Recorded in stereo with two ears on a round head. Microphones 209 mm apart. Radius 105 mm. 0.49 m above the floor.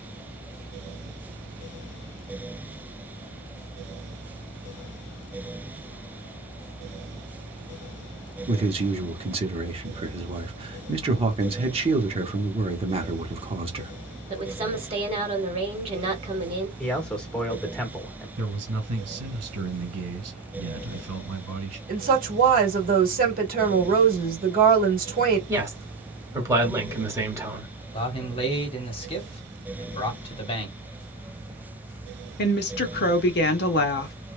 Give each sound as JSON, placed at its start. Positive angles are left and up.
{"t": 8.5, "sound": "a man speaking", "side_deg": -25, "distance_m": 1.0}
{"t": 14.3, "sound": "a woman speaking", "side_deg": -25, "distance_m": 1.4}
{"t": 16.8, "sound": "a man speaking", "side_deg": 5, "distance_m": 1.3}
{"t": 18.4, "sound": "a man speaking", "side_deg": -65, "distance_m": 2.0}
{"t": 21.9, "sound": "a woman speaking", "side_deg": -40, "distance_m": 1.6}
{"t": 25.5, "sound": "a woman speaking", "side_deg": -15, "distance_m": 1.4}
{"t": 27.9, "sound": "a man speaking", "side_deg": 25, "distance_m": 1.2}
{"t": 32.4, "sound": "a woman speaking", "side_deg": 45, "distance_m": 1.0}